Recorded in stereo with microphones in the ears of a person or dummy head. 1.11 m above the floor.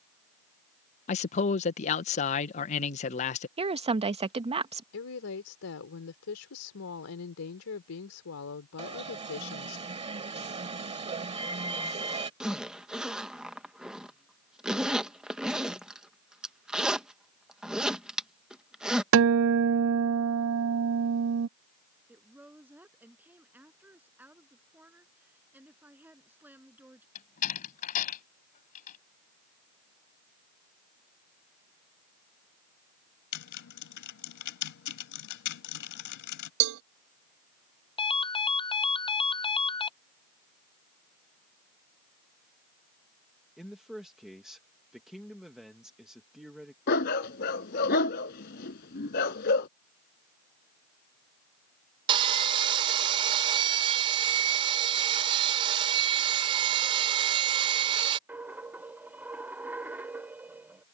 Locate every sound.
1.1 s a man speaking: 40° left (ahead or behind)
3.6 s a woman speaking: 30° right (ahead or behind)
4.9 s a woman speaking: 80° left
8.8 s an alarm: 35° right (ahead or behind)
12.4 s a zipper: centre (ahead or behind)
19.1 s a guitar: 65° right (ahead or behind)
22.1 s a woman speaking: 10° right (ahead or behind)
27.1 s a door slam: 45° left (ahead or behind)
33.3 s typing on a keyboard: 65° left (ahead or behind)
36.6 s a cowbell: 65° right (ahead or behind)
38.0 s a ringtone: 25° left (ahead or behind)
43.6 s a man speaking: centre (ahead or behind)
46.9 s a dog barking: 55° left (ahead or behind)
52.1 s sawing: 30° right (ahead or behind)
58.3 s a dropped coin: 10° right (ahead or behind)